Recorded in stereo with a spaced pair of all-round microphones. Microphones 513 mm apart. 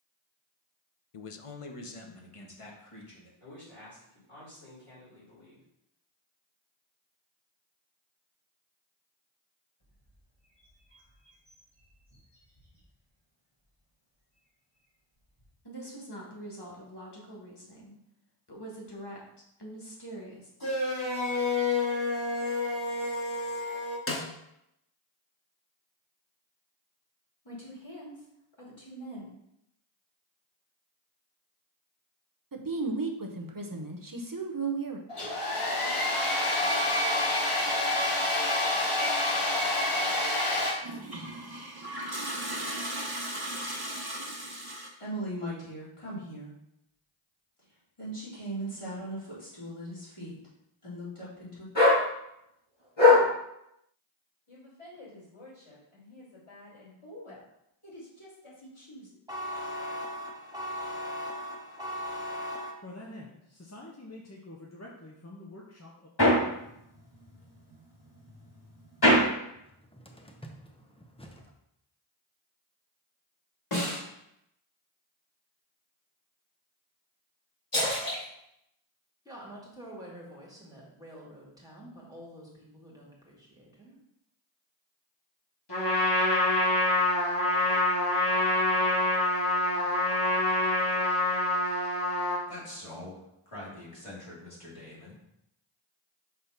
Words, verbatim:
It was only resentment against that creature that. I wish to ask if you honestly and candidly believe. And this was not the result of logical reasoning, but was a direct and mysterious. My two hands are the two men. But being weak with imprisonment, she soon grew weary. Emily, my dear, come here. Then she came and sat on a footstool at his feet and looked up into it. You've offended his lordship, and he is a bad and... Oh, well, it is just as he chooses. For that end, society may take over directly from the workshop of... You ought not to throw away her voice in that railroad town upon all those people who don't appreciate her. That's so, cried the eccentric Mister Damon.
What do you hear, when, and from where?
1.1 s a man speaking: 85° left, 0.5 m; by 3.3 s 80° left, 1.9 m
3.4 s a man speaking: 85° left, 4 m
9.8 s a bird: 85° left, 3.5 m
15.7 s a woman speaking: 50° left (ahead or behind), 1.8 m
20.6 s a shout: 70° left (ahead or behind), 3 m
24.1 s a snare drum: 25° left (ahead or behind), 0.8 m
27.4 s a woman speaking: 60° left (ahead or behind), 2.5 m
32.5 s a woman speaking: 40° right (ahead or behind), 0.8 m
35.1 s a hair dryer: 75° left (ahead or behind), 2.5 m
40.8 s a toilet flushing: 45° right (ahead or behind), 1.0 m
45.0 s a woman speaking: 85° left, 3.5 m
51.8 s a dog barking: 60° left (ahead or behind), 3.5 m
54.5 s a woman speaking: 90° left, 3.5 m
57.0 s a woman speaking: 70° left (ahead or behind), 2.5 m
59.3 s a buzzer: 5° right (ahead or behind), 0.9 m
62.8 s a man speaking: 30° left (ahead or behind), 0.8 m
66.2 s hammering: 45° left (ahead or behind), 2 m
69.5 s a cupboard door: 10° left (ahead or behind), 0.7 m
73.7 s a snare drum: 70° left (ahead or behind), 2.5 m
77.7 s a splash: 80° left, 3.5 m
79.2 s a woman speaking: 5° right (ahead or behind), 1.9 m
85.7 s a trumpet: 50° left (ahead or behind), 1.8 m
92.5 s a man speaking: 85° left, 2.5 m